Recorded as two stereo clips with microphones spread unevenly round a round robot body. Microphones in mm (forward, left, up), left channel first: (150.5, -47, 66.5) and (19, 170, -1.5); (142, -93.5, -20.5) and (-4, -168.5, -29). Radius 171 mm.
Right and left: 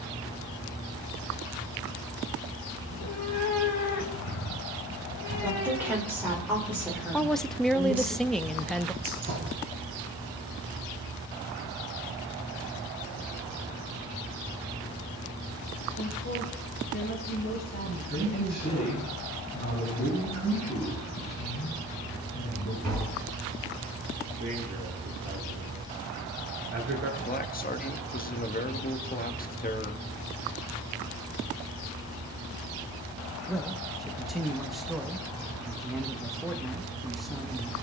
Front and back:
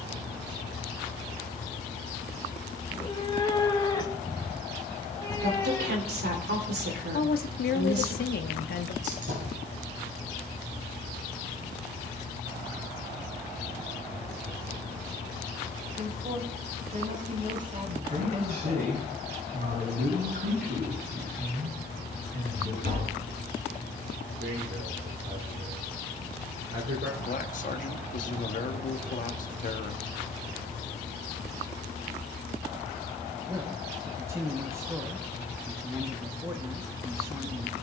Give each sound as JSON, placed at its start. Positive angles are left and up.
{"t": 2.9, "sound": "a cat meowing", "azimuth_deg": -30, "distance_m": 1.5}
{"t": 5.4, "sound": "a woman speaking", "azimuth_deg": -160, "distance_m": 2.5}
{"t": 7.1, "sound": "a woman speaking", "azimuth_deg": 40, "distance_m": 0.8}
{"t": 9.0, "sound": "a gunshot", "azimuth_deg": -175, "distance_m": 6.5}
{"t": 16.0, "sound": "a woman speaking", "azimuth_deg": -115, "distance_m": 4.0}
{"t": 18.0, "sound": "a man speaking", "azimuth_deg": -135, "distance_m": 6.0}
{"t": 22.8, "sound": "tapping", "azimuth_deg": -145, "distance_m": 7.5}
{"t": 24.4, "sound": "a man speaking", "azimuth_deg": 170, "distance_m": 2.0}
{"t": 27.2, "sound": "a man speaking", "azimuth_deg": 5, "distance_m": 1.3}
{"t": 33.5, "sound": "a man speaking", "azimuth_deg": 170, "distance_m": 0.8}